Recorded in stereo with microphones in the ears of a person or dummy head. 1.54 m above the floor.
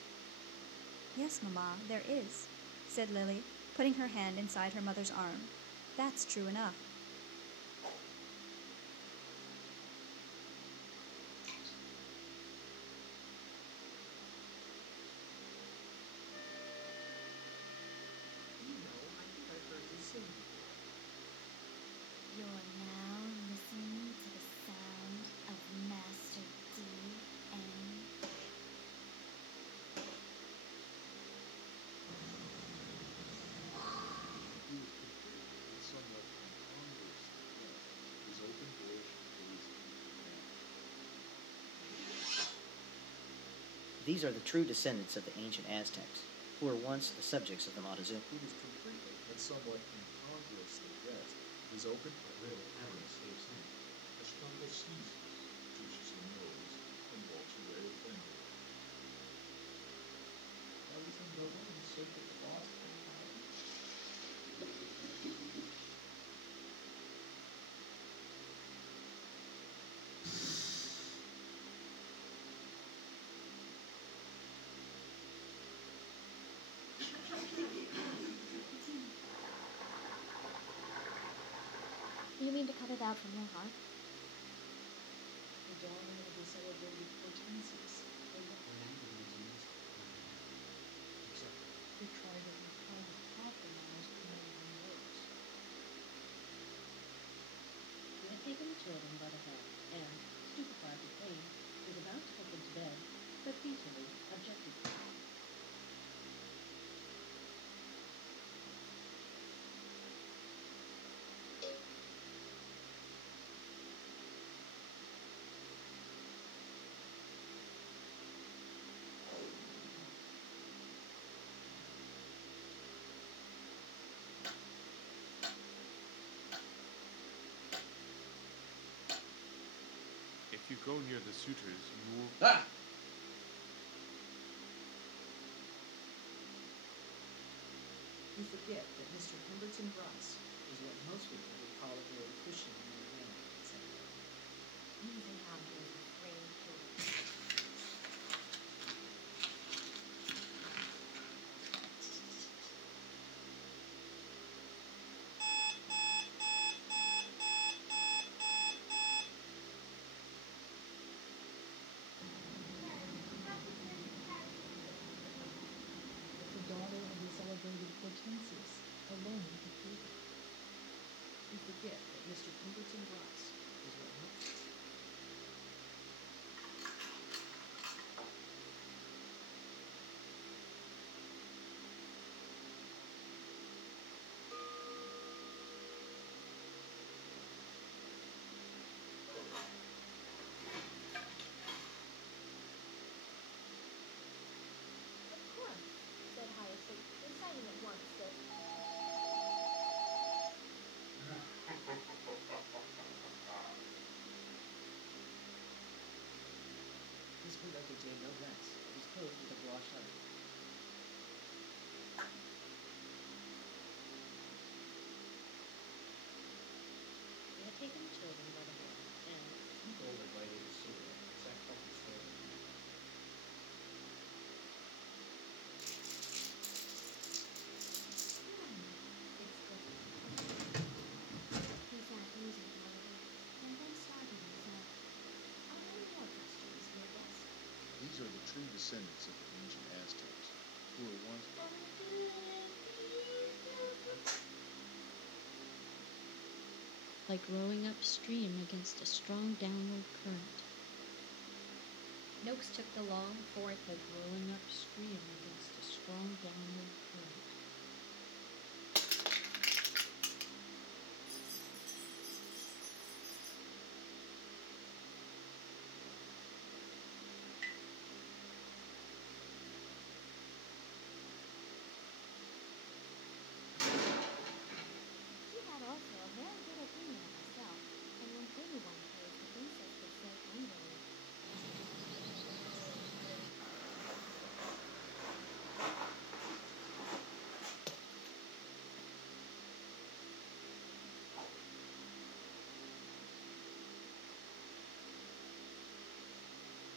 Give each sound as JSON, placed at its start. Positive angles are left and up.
{"t": 1.2, "sound": "a woman speaking", "side_deg": -45, "distance_m": 0.5}
{"t": 7.8, "sound": "a whoosh", "side_deg": -60, "distance_m": 4.5}
{"t": 11.4, "sound": "dripping", "side_deg": -30, "distance_m": 5.5}
{"t": 16.3, "sound": "a flute", "side_deg": 65, "distance_m": 0.9}
{"t": 18.6, "sound": "a man speaking", "side_deg": -75, "distance_m": 2.0}
{"t": 22.3, "sound": "a woman speaking", "side_deg": -5, "distance_m": 0.9}
{"t": 28.2, "sound": "a gunshot", "side_deg": -40, "distance_m": 1.5}
{"t": 32.1, "sound": "laughter", "side_deg": -35, "distance_m": 6.0}
{"t": 34.7, "sound": "a man speaking", "side_deg": 70, "distance_m": 0.8}
{"t": 41.7, "sound": "a zipper", "side_deg": -45, "distance_m": 2.5}
{"t": 44.0, "sound": "a man speaking", "side_deg": -5, "distance_m": 0.8}
{"t": 48.3, "sound": "a man speaking", "side_deg": -70, "distance_m": 1.4}
{"t": 52.2, "sound": "a man speaking", "side_deg": -20, "distance_m": 5.5}
{"t": 54.2, "sound": "a man speaking", "side_deg": -80, "distance_m": 4.5}
{"t": 60.9, "sound": "a man speaking", "side_deg": -75, "distance_m": 3.5}
{"t": 63.5, "sound": "a toilet flushing", "side_deg": -10, "distance_m": 3.0}
{"t": 65.0, "sound": "a whoosh", "side_deg": -60, "distance_m": 4.0}
{"t": 70.2, "sound": "breathing", "side_deg": -15, "distance_m": 4.5}
{"t": 76.9, "sound": "throat clearing", "side_deg": -20, "distance_m": 6.5}
{"t": 79.2, "sound": "boiling", "side_deg": -30, "distance_m": 4.5}
{"t": 82.4, "sound": "a woman speaking", "side_deg": 25, "distance_m": 0.7}
{"t": 85.7, "sound": "a woman speaking", "side_deg": -60, "distance_m": 3.0}
{"t": 88.6, "sound": "a man speaking", "side_deg": -55, "distance_m": 3.0}
{"t": 92.0, "sound": "a woman speaking", "side_deg": -55, "distance_m": 1.6}
{"t": 98.2, "sound": "a woman speaking", "side_deg": 40, "distance_m": 1.4}
{"t": 104.8, "sound": "a gunshot", "side_deg": -50, "distance_m": 1.5}
{"t": 111.6, "sound": "a cowbell", "side_deg": 25, "distance_m": 0.6}
{"t": 119.2, "sound": "tape being pulled", "side_deg": -50, "distance_m": 5.0}
{"t": 124.4, "sound": "a clunk", "side_deg": -45, "distance_m": 7.5}
{"t": 130.5, "sound": "a man speaking", "side_deg": -70, "distance_m": 0.5}
{"t": 132.4, "sound": "a shout", "side_deg": -50, "distance_m": 0.8}
{"t": 138.4, "sound": "a man speaking", "side_deg": -45, "distance_m": 2.5}
{"t": 145.0, "sound": "a woman speaking", "side_deg": 0, "distance_m": 2.5}
{"t": 147.0, "sound": "crumpling", "side_deg": -70, "distance_m": 1.7}
{"t": 152.0, "sound": "cutlery clinking", "side_deg": -30, "distance_m": 8.5}
{"t": 155.4, "sound": "an alarm clock", "side_deg": -20, "distance_m": 1.6}
{"t": 162.2, "sound": "a child speaking", "side_deg": -20, "distance_m": 1.6}
{"t": 166.5, "sound": "a woman speaking", "side_deg": -35, "distance_m": 0.9}
{"t": 171.5, "sound": "a man speaking", "side_deg": 0, "distance_m": 1.3}
{"t": 174.4, "sound": "a camera shutter", "side_deg": -55, "distance_m": 7.5}
{"t": 176.6, "sound": "a dropped coin", "side_deg": -15, "distance_m": 4.0}
{"t": 178.2, "sound": "a thud", "side_deg": -50, "distance_m": 7.5}
{"t": 184.5, "sound": "a clink", "side_deg": -30, "distance_m": 4.0}
{"t": 189.3, "sound": "dishes clattering", "side_deg": 5, "distance_m": 1.6}
{"t": 195.3, "sound": "a woman speaking", "side_deg": 20, "distance_m": 1.2}
{"t": 198.5, "sound": "a phone ringing", "side_deg": -40, "distance_m": 2.5}
{"t": 201.1, "sound": "laughter", "side_deg": -35, "distance_m": 9.0}
{"t": 207.4, "sound": "a man speaking", "side_deg": -30, "distance_m": 1.8}
{"t": 212.2, "sound": "a clap", "side_deg": -30, "distance_m": 9.5}
{"t": 217.6, "sound": "a woman speaking", "side_deg": 35, "distance_m": 1.3}
{"t": 219.7, "sound": "a man speaking", "side_deg": -55, "distance_m": 6.0}
{"t": 225.8, "sound": "crumpling", "side_deg": -70, "distance_m": 6.0}
{"t": 228.5, "sound": "a woman speaking", "side_deg": -90, "distance_m": 4.0}
{"t": 229.9, "sound": "a cupboard door", "side_deg": -80, "distance_m": 3.0}
{"t": 231.9, "sound": "a woman speaking", "side_deg": -70, "distance_m": 1.6}
{"t": 237.9, "sound": "a man speaking", "side_deg": 20, "distance_m": 0.7}
{"t": 241.6, "sound": "singing", "side_deg": 35, "distance_m": 2.5}
{"t": 244.2, "sound": "a clap", "side_deg": -50, "distance_m": 3.5}
{"t": 247.3, "sound": "a woman speaking", "side_deg": 45, "distance_m": 0.5}
{"t": 252.4, "sound": "a woman speaking", "side_deg": -55, "distance_m": 0.9}
{"t": 253.9, "sound": "a woman speaking", "side_deg": 35, "distance_m": 1.0}
{"t": 258.9, "sound": "crushing", "side_deg": -10, "distance_m": 2.0}
{"t": 261.3, "sound": "keys jangling", "side_deg": -30, "distance_m": 6.5}
{"t": 267.6, "sound": "tapping", "side_deg": -75, "distance_m": 4.0}
{"t": 273.7, "sound": "a door slam", "side_deg": -80, "distance_m": 3.5}
{"t": 275.5, "sound": "a woman speaking", "side_deg": 20, "distance_m": 0.7}
{"t": 281.4, "sound": "a bird", "side_deg": -30, "distance_m": 1.2}
{"t": 283.6, "sound": "footsteps", "side_deg": -20, "distance_m": 4.5}
{"t": 287.9, "sound": "a splash", "side_deg": 5, "distance_m": 1.2}
{"t": 291.4, "sound": "a whoosh", "side_deg": -25, "distance_m": 7.5}